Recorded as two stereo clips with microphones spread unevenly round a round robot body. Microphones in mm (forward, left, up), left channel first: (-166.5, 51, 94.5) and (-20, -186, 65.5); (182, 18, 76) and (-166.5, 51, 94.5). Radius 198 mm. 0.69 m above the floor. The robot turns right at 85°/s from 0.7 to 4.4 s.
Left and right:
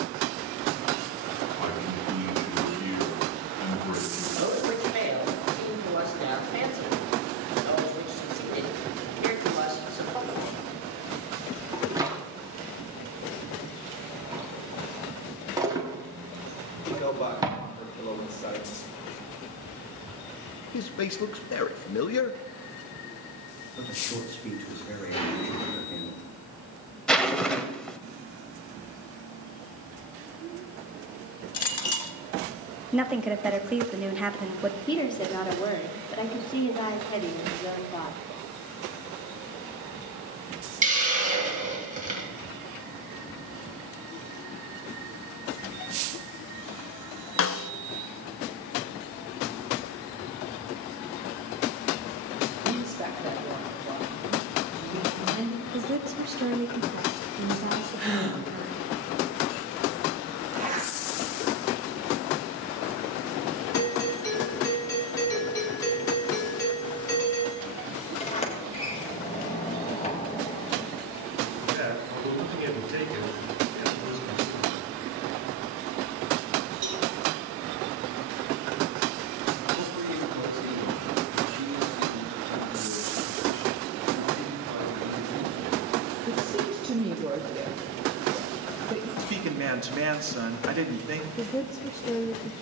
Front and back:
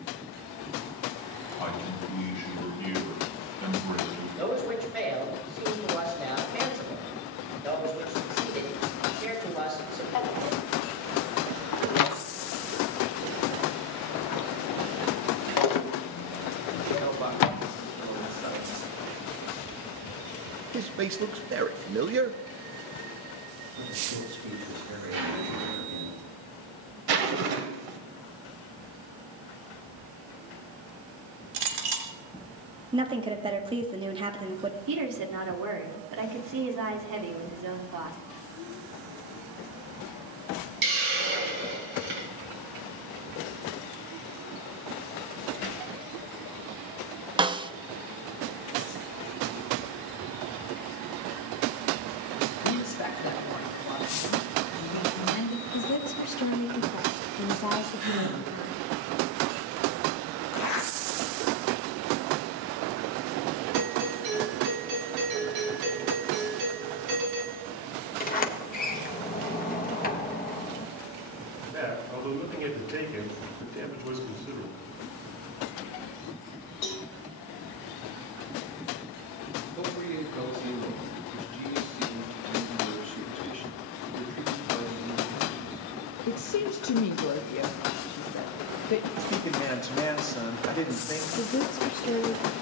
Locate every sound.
1.6 s a man speaking: 25° right, 4 m; by 4.3 s 160° right, 4 m
4.4 s a man speaking: 100° right, 4 m; by 10.1 s 95° right, 4 m
10.2 s a drawer: 15° left, 0.7 m
16.9 s a man speaking: 170° right, 3 m
20.7 s a man speaking: 125° left, 0.6 m
23.8 s a man speaking: 155° right, 6 m
25.1 s a zipper: 170° right, 5 m
27.1 s a zipper: 155° right, 1.0 m
31.5 s a clink: 160° left, 1.7 m
32.9 s a woman speaking: 125° right, 1.1 m
34.9 s a woman speaking: 160° right, 1.9 m
40.8 s a hiss: 120° right, 3 m
47.4 s a snare drum: 100° left, 0.6 m
52.6 s a man speaking: 10° left, 1.2 m
55.7 s a woman speaking: 20° right, 1.3 m
58.0 s a gasp: 150° right, 4 m
60.5 s a zipper: 10° right, 1.3 m
63.7 s a doorbell: 160° right, 4.5 m
68.2 s a sliding door: 55° left, 1.1 m
71.7 s a man speaking: 100° right, 5 m
76.8 s a cowbell: 50° right, 3.5 m
79.7 s a man speaking: 90° right, 6 m
86.3 s a woman speaking: 5° left, 0.7 m
89.2 s a man speaking: 85° right, 1.5 m
91.4 s a woman speaking: 40° left, 0.6 m